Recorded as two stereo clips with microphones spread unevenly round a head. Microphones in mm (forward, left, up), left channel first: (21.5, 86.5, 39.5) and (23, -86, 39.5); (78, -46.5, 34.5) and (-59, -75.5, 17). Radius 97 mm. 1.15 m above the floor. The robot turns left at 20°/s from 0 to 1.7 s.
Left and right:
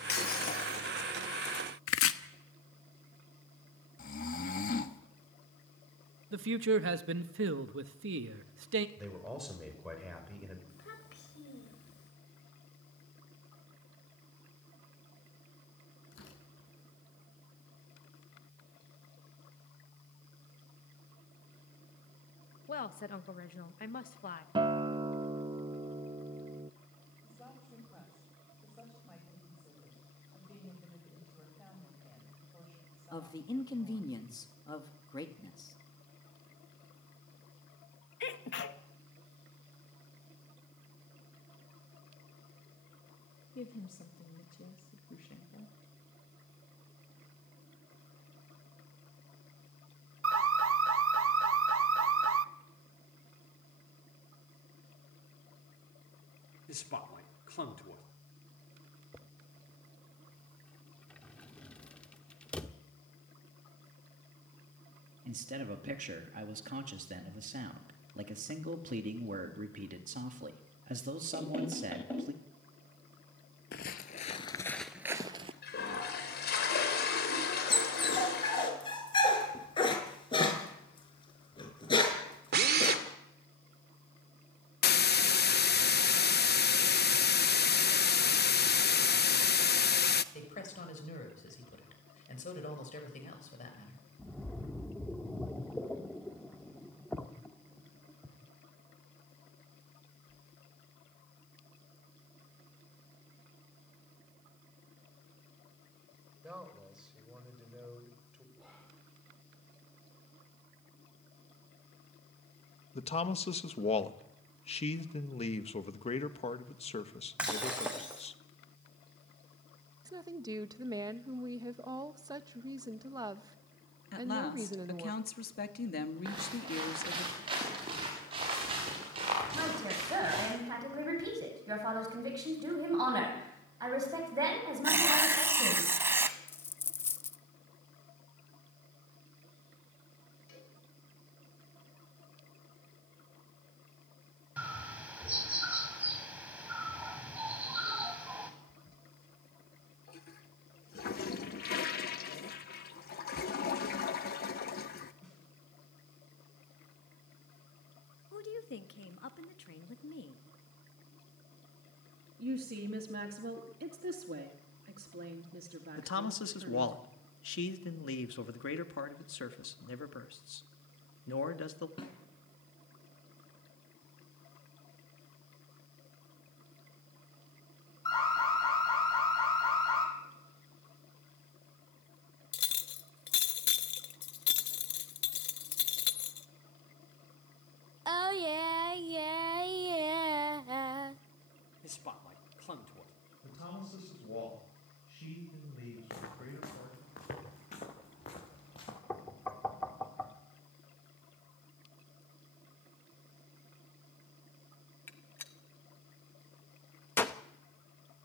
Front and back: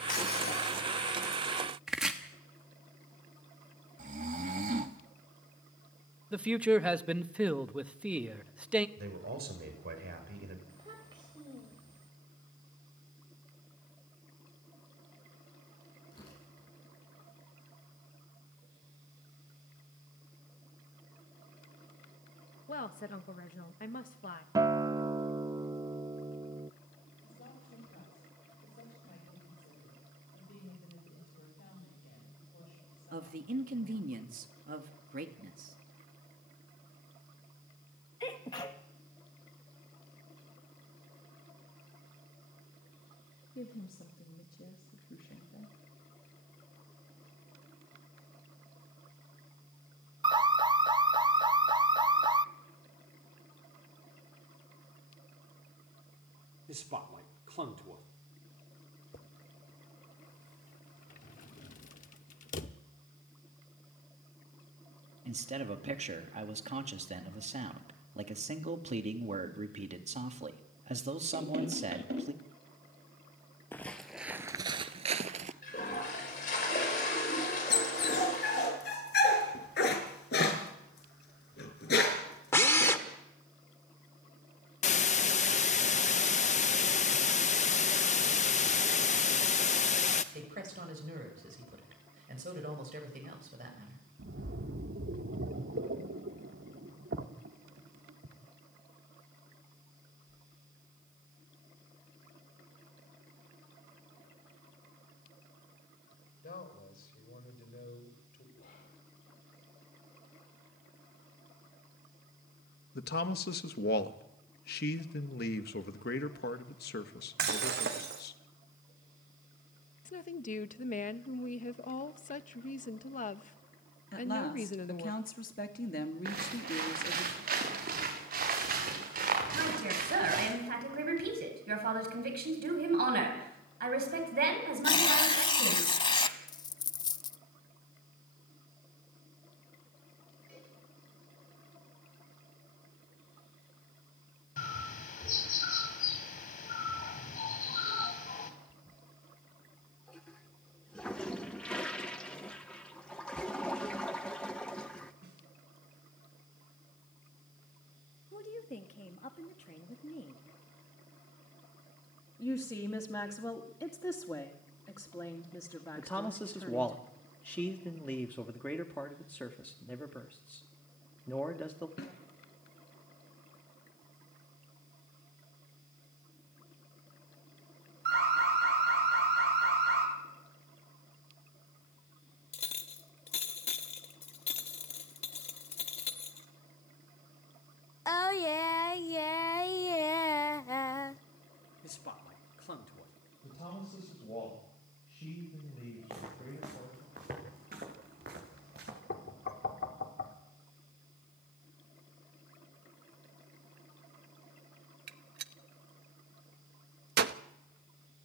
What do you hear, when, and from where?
0.1 s breaking glass: 60° left, 10 m; by 0.8 s 50° left, 10 m
1.9 s chopping: 100° left, 1.0 m
4.0 s snoring: 140° left, 1.4 m
6.3 s a man speaking: 85° right, 1.3 m
9.0 s a man speaking: straight behind, 5.5 m
10.7 s a child speaking: 125° left, 4 m
16.1 s tearing paper: 80° left, 9.5 m
22.7 s a woman speaking: 55° left, 1.5 m
24.6 s a guitar: 135° right, 0.7 m
27.2 s a woman speaking: 5° left, 6 m
33.1 s a woman speaking: 160° left, 2 m
38.2 s a sneeze: 80° left, 2.0 m
43.5 s a woman speaking: 50° left, 2 m
50.2 s an alarm: 105° right, 0.7 m
56.7 s a man speaking: 135° left, 2.5 m
59.1 s a drawer: 5° left, 1.2 m
65.2 s a man speaking: 135° right, 3 m
71.3 s knocking: 170° left, 6.5 m
73.7 s footsteps: 80° left, 1.6 m; by 75.5 s 145° right, 1.6 m
75.6 s a toilet flushing: 60° left, 5.5 m
77.7 s a dog barking: 25° left, 5.5 m
82.5 s a drill: 60° right, 1.8 m
84.8 s a hiss: 65° left, 0.8 m
90.3 s a woman speaking: 140° left, 6.5 m
94.2 s a splash: 175° left, 1.8 m
100.3 s a whoosh: 35° left, 5 m
106.4 s a man speaking: 5° right, 5 m
108.6 s whispering: straight ahead, 4.5 m
113.0 s a man speaking: 35° left, 1.6 m
117.4 s breaking glass: 175° right, 5.5 m
120.0 s a woman speaking: 20° right, 1.2 m
124.1 s a woman speaking: 55° left, 2 m
126.2 s footsteps: 155° right, 9.5 m; by 130.5 s 150° right, 13 m
129.5 s a woman speaking: 160° right, 8.5 m
134.8 s tearing paper: 15° right, 1.3 m
136.5 s a dropped coin: 20° left, 0.5 m
140.5 s a cowbell: 105° left, 9.5 m
144.6 s a bird: 10° right, 4.5 m
148.7 s a toilet flushing: 100° left, 1.2 m
155.2 s a snare drum: straight behind, 7.5 m
158.3 s a woman speaking: 70° left, 1.5 m
162.4 s a woman speaking: 55° right, 2.5 m
166.0 s a man speaking: 95° left, 1.8 m
172.0 s a snare drum: 30° left, 5.5 m
178.1 s an alarm: 160° left, 7.5 m
182.5 s a clink: 65° left, 1.0 m
188.1 s singing: 50° right, 0.5 m
191.8 s a man speaking: 40° left, 2.5 m
193.4 s a man speaking: 70° left, 5.5 m
196.1 s footsteps: 130° left, 7.5 m; by 199.0 s 155° left, 6.5 m
199.1 s knocking: 10° left, 3 m
205.1 s a gunshot: 170° left, 1.0 m